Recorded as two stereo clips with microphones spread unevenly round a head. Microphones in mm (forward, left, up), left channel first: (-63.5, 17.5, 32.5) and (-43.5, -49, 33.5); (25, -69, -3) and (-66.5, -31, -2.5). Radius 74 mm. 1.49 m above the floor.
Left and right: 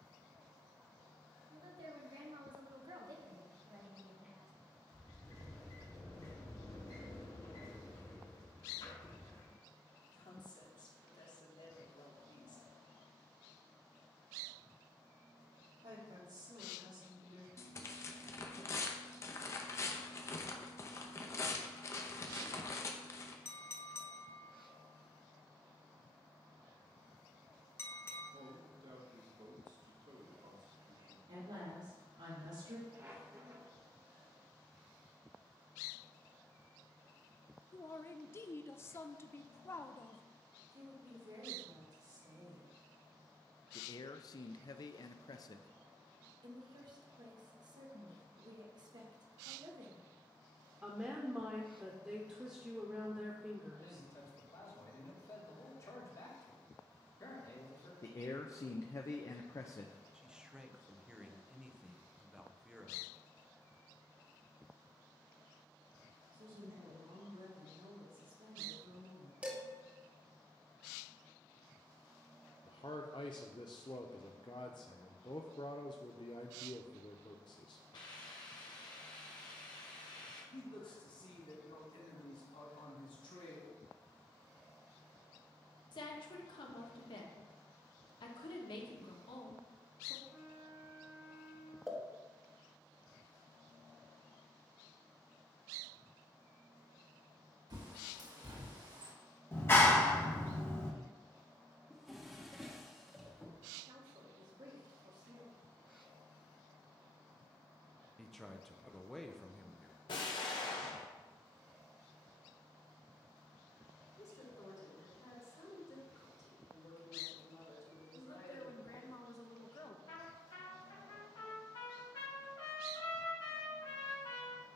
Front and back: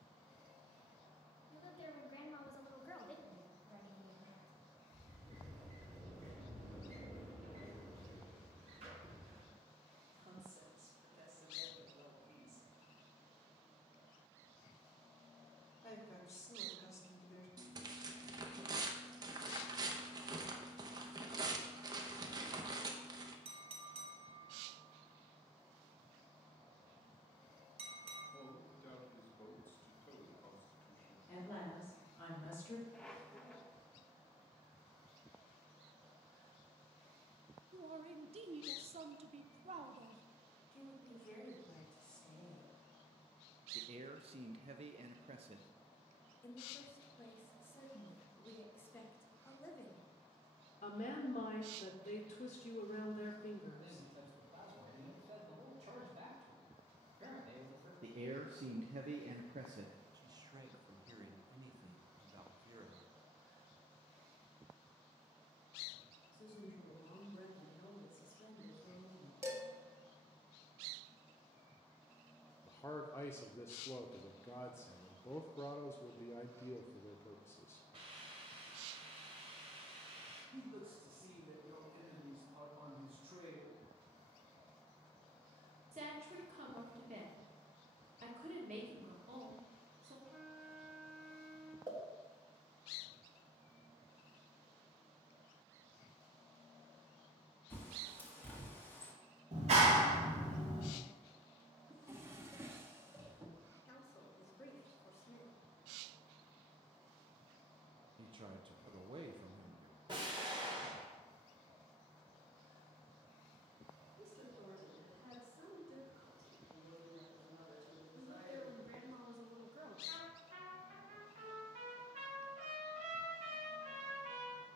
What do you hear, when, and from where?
1.5 s a woman speaking: 45° right, 1.8 m; by 4.5 s 155° right, 1.8 m
4.9 s a sliding door: 140° left, 4 m
10.1 s a woman speaking: 120° left, 2 m
15.8 s a woman speaking: 80° right, 3.5 m
17.6 s tearing paper: 130° left, 0.7 m
23.4 s a clink: 155° left, 1.2 m
28.3 s a man speaking: 90° right, 2.5 m
31.3 s a woman speaking: 90° right, 3.5 m
32.9 s a squeak: 100° right, 0.8 m
37.7 s a man speaking: 160° left, 0.5 m
40.7 s a woman speaking: 100° right, 3 m
43.7 s a man speaking: 130° left, 0.6 m
46.4 s a woman speaking: 90° right, 1.4 m
50.8 s a woman speaking: straight ahead, 0.7 m
53.8 s a man speaking: 145° left, 3 m
58.0 s a man speaking: 155° left, 0.6 m
60.1 s a man speaking: 155° right, 1.1 m
66.3 s a woman speaking: 60° right, 4 m
69.4 s dishes clattering: 145° right, 1.8 m
72.7 s a man speaking: 50° left, 0.6 m
77.9 s a hiss: 105° left, 2.5 m
80.5 s a man speaking: 100° left, 2.5 m
85.9 s a woman speaking: 115° left, 1.6 m
90.2 s a flute: 110° right, 0.8 m
91.9 s a pop: 160° right, 1.7 m
97.7 s a bird: 90° right, 1.9 m
99.5 s a clap: 165° left, 1.8 m
101.9 s a drawer: 160° right, 1.0 m
103.8 s a woman speaking: 85° right, 3 m
108.2 s a man speaking: 165° right, 0.7 m
110.1 s an explosion: 95° left, 1.2 m
114.2 s a woman speaking: 140° left, 3.5 m
118.2 s a woman speaking: 145° left, 1.4 m
120.1 s a trumpet: 120° left, 3.5 m